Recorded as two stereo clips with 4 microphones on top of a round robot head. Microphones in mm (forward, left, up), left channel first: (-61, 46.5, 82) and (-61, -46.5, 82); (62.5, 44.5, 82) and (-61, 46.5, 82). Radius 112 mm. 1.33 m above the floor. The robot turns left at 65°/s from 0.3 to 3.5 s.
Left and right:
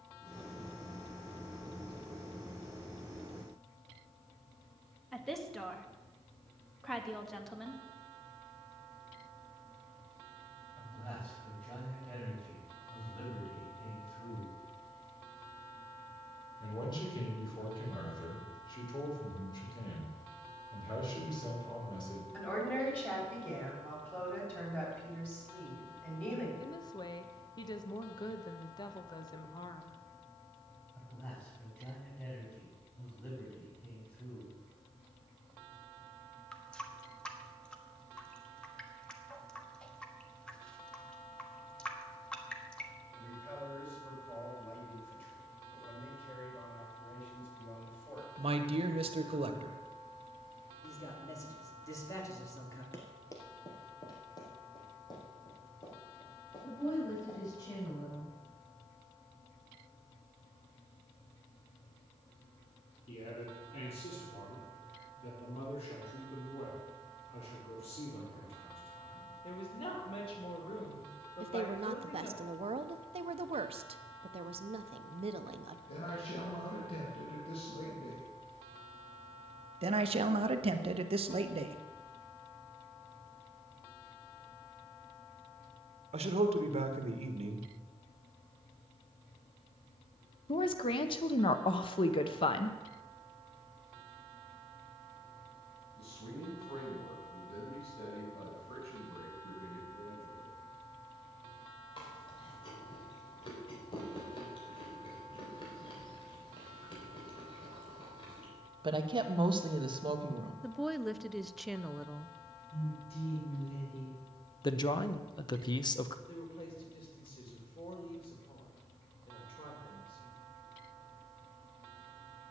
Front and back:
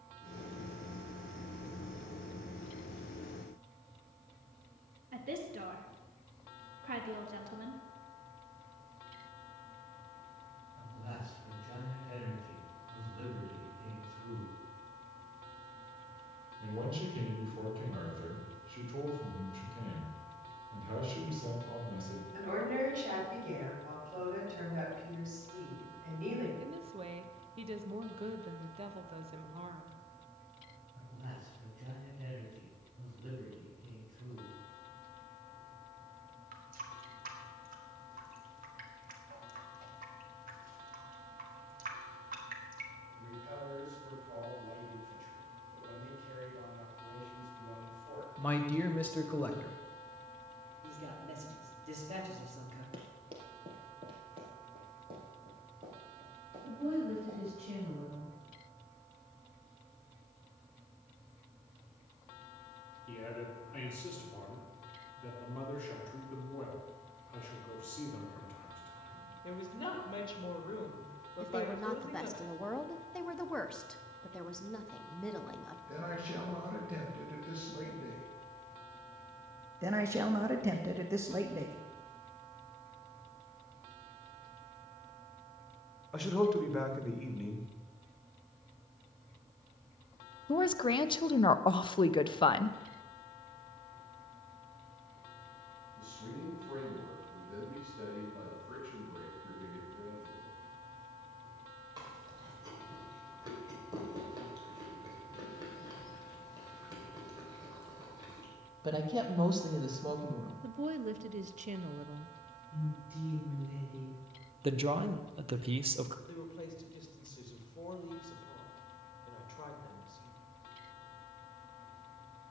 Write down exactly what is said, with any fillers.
"At this door?" cried the old gentleman. A blast of giant energy, of liberty, came through. And when she came before King Arthur, she told from whom she came, and how she was sent on a message. An ordinary chat began while Clodagh turned out Peter's sleeve, and kneeling. In this way, he does more good than the devil does him harm. A blast of giant energy, of liberty, came through. The repellers were called light infantry, but when they carried on operations beyond the fort... My dear Mister Collector. He's got messages, dispatches of some kind. The boy lifted his chin a little. He added, I insist upon it, that the mother shall treat them well. I shall go to see them from time to time. There was not much more room. If they were not the best in the world, they were the worst. But there was nothing middling of. Then I shall not attempt it at this late day. Then I shall not attempt it at this late day. I should hope to be back in the evening. Laura's grandchildren are awfully good fun. The swinging framework would then be steadied by the friction brake gripping it gradually. But I kept mostly in the smoking room. The boy lifted his chin a little. Indeed, milady. The drawing of the piece of... They were placed at distances of four leagues apart. Then I tried them, you see.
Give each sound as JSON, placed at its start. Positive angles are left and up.
{"t": 5.1, "sound": "a woman speaking", "azimuth_deg": 175, "distance_m": 2.0}
{"t": 10.8, "sound": "a man speaking", "azimuth_deg": 165, "distance_m": 8.0}
{"t": 16.6, "sound": "a man speaking", "azimuth_deg": 130, "distance_m": 5.0}
{"t": 22.3, "sound": "a woman speaking", "azimuth_deg": 160, "distance_m": 7.5}
{"t": 26.6, "sound": "a woman speaking", "azimuth_deg": 135, "distance_m": 1.1}
{"t": 30.9, "sound": "a man speaking", "azimuth_deg": 165, "distance_m": 7.0}
{"t": 36.5, "sound": "a running tap", "azimuth_deg": 170, "distance_m": 1.4}
{"t": 43.1, "sound": "a man speaking", "azimuth_deg": 160, "distance_m": 7.0}
{"t": 48.4, "sound": "a man speaking", "azimuth_deg": -80, "distance_m": 1.3}
{"t": 50.8, "sound": "a man speaking", "azimuth_deg": 145, "distance_m": 4.0}
{"t": 52.9, "sound": "running footsteps", "azimuth_deg": 145, "distance_m": 1.6}
{"t": 56.6, "sound": "a woman speaking", "azimuth_deg": 135, "distance_m": 7.0}
{"t": 63.1, "sound": "a man speaking", "azimuth_deg": 80, "distance_m": 4.5}
{"t": 69.4, "sound": "a woman speaking", "azimuth_deg": 55, "distance_m": 2.5}
{"t": 71.4, "sound": "a woman speaking", "azimuth_deg": -85, "distance_m": 0.8}
{"t": 75.9, "sound": "a man speaking", "azimuth_deg": 100, "distance_m": 3.0}
{"t": 79.8, "sound": "a man speaking", "azimuth_deg": -110, "distance_m": 0.9}
{"t": 86.1, "sound": "a man speaking", "azimuth_deg": -90, "distance_m": 1.4}
{"t": 90.5, "sound": "a woman speaking", "azimuth_deg": 55, "distance_m": 0.7}
{"t": 96.0, "sound": "a man speaking", "azimuth_deg": 110, "distance_m": 7.0}
{"t": 102.0, "sound": "chewing", "azimuth_deg": 120, "distance_m": 3.5}
{"t": 108.8, "sound": "a woman speaking", "azimuth_deg": -125, "distance_m": 1.4}
{"t": 110.6, "sound": "a woman speaking", "azimuth_deg": 180, "distance_m": 0.7}
{"t": 112.7, "sound": "a woman speaking", "azimuth_deg": 100, "distance_m": 3.5}
{"t": 114.6, "sound": "a man speaking", "azimuth_deg": 135, "distance_m": 0.9}
{"t": 116.2, "sound": "a woman speaking", "azimuth_deg": 50, "distance_m": 2.5}